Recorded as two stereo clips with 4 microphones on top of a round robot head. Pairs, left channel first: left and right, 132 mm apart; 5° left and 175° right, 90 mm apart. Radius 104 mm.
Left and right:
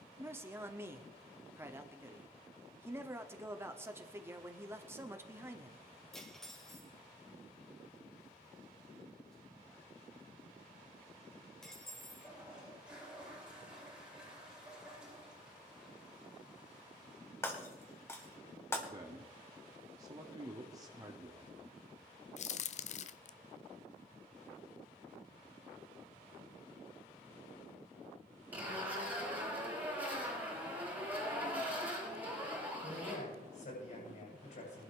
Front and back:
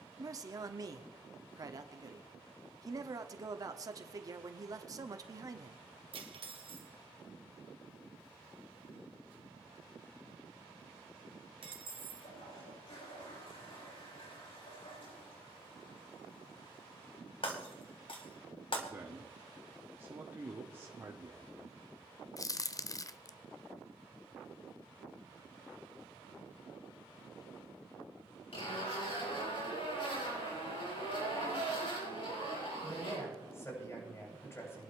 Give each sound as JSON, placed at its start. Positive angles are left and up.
{"t": 0.2, "sound": "a man speaking", "azimuth_deg": -155, "distance_m": 1.2}
{"t": 6.1, "sound": "cutlery clinking", "azimuth_deg": 175, "distance_m": 1.7}
{"t": 12.1, "sound": "a toilet flushing", "azimuth_deg": -5, "distance_m": 8.5}
{"t": 17.4, "sound": "breaking glass", "azimuth_deg": 20, "distance_m": 2.0}
{"t": 18.9, "sound": "a man speaking", "azimuth_deg": -135, "distance_m": 1.1}
{"t": 22.4, "sound": "a crack", "azimuth_deg": 55, "distance_m": 0.6}
{"t": 28.5, "sound": "a zipper", "azimuth_deg": -10, "distance_m": 7.5}
{"t": 32.8, "sound": "a man speaking", "azimuth_deg": 60, "distance_m": 8.5}